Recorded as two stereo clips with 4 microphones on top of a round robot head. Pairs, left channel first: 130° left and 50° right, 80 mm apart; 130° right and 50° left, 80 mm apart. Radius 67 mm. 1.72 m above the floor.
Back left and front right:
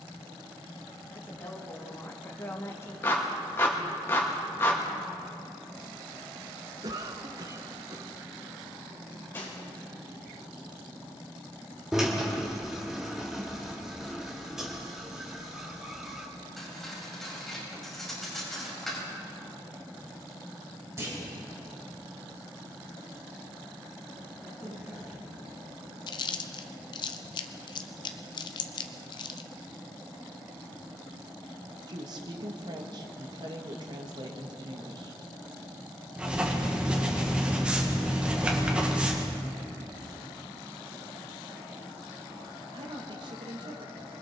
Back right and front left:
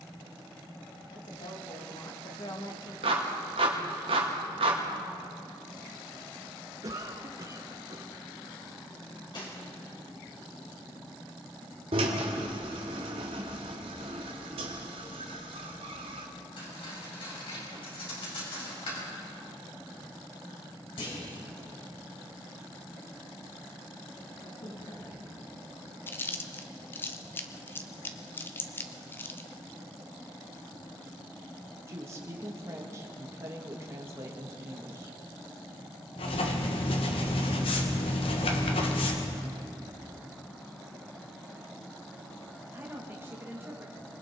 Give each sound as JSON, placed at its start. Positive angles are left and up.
{"t": 1.1, "sound": "a woman speaking", "azimuth_deg": -165, "distance_m": 3.0}
{"t": 3.0, "sound": "a clap", "azimuth_deg": 65, "distance_m": 2.0}
{"t": 6.8, "sound": "a cough", "azimuth_deg": 0, "distance_m": 1.1}
{"t": 9.0, "sound": "cutlery clinking", "azimuth_deg": -165, "distance_m": 5.0}
{"t": 11.9, "sound": "a drill", "azimuth_deg": 35, "distance_m": 1.9}
{"t": 16.6, "sound": "cutlery clinking", "azimuth_deg": -145, "distance_m": 6.5}
{"t": 21.0, "sound": "a clunk", "azimuth_deg": -110, "distance_m": 6.5}
{"t": 24.4, "sound": "a crack", "azimuth_deg": -130, "distance_m": 7.0}
{"t": 26.1, "sound": "chewing", "azimuth_deg": 165, "distance_m": 0.9}
{"t": 31.9, "sound": "a woman speaking", "azimuth_deg": -10, "distance_m": 1.9}
{"t": 36.2, "sound": "writing", "azimuth_deg": -130, "distance_m": 2.0}
{"t": 42.7, "sound": "a woman speaking", "azimuth_deg": -15, "distance_m": 1.8}